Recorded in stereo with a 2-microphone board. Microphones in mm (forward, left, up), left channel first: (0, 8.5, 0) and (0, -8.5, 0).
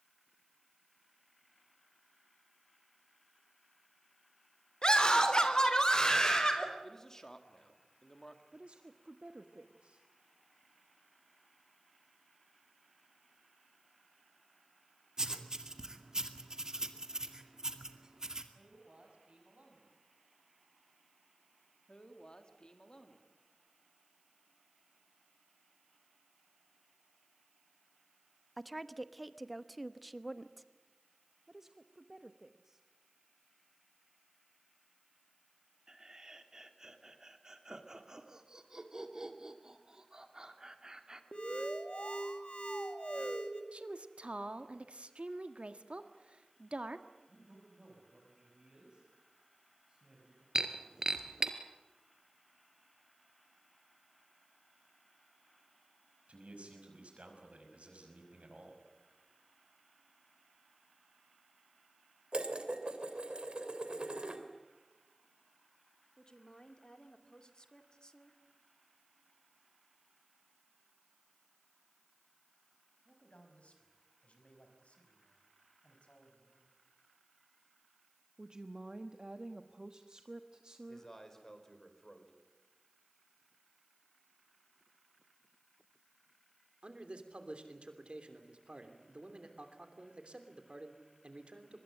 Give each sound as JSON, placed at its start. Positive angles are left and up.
{"t": 4.8, "sound": "a scream", "side_deg": 45, "distance_m": 3.0}
{"t": 6.8, "sound": "a man speaking", "side_deg": 25, "distance_m": 2.0}
{"t": 8.5, "sound": "a woman speaking", "side_deg": -70, "distance_m": 1.2}
{"t": 15.2, "sound": "writing", "side_deg": -30, "distance_m": 2.0}
{"t": 18.5, "sound": "a man speaking", "side_deg": -70, "distance_m": 6.0}
{"t": 21.9, "sound": "a man speaking", "side_deg": 40, "distance_m": 1.9}
{"t": 28.6, "sound": "a woman speaking", "side_deg": 0, "distance_m": 1.1}
{"t": 31.5, "sound": "a woman speaking", "side_deg": -20, "distance_m": 0.9}
{"t": 35.9, "sound": "laughter", "side_deg": -30, "distance_m": 2.0}
{"t": 41.3, "sound": "an alarm", "side_deg": 60, "distance_m": 2.5}
{"t": 43.7, "sound": "a woman speaking", "side_deg": -75, "distance_m": 1.6}
{"t": 47.3, "sound": "a man speaking", "side_deg": -35, "distance_m": 8.0}
{"t": 50.5, "sound": "breaking glass", "side_deg": -30, "distance_m": 1.7}
{"t": 56.3, "sound": "a man speaking", "side_deg": -85, "distance_m": 5.5}
{"t": 62.3, "sound": "dishes clattering", "side_deg": -55, "distance_m": 2.5}
{"t": 66.2, "sound": "a woman speaking", "side_deg": 40, "distance_m": 2.0}
{"t": 73.0, "sound": "a man speaking", "side_deg": 85, "distance_m": 5.5}
{"t": 78.4, "sound": "a woman speaking", "side_deg": -40, "distance_m": 1.1}
{"t": 80.9, "sound": "a man speaking", "side_deg": 20, "distance_m": 4.0}
{"t": 86.8, "sound": "a man speaking", "side_deg": -60, "distance_m": 3.0}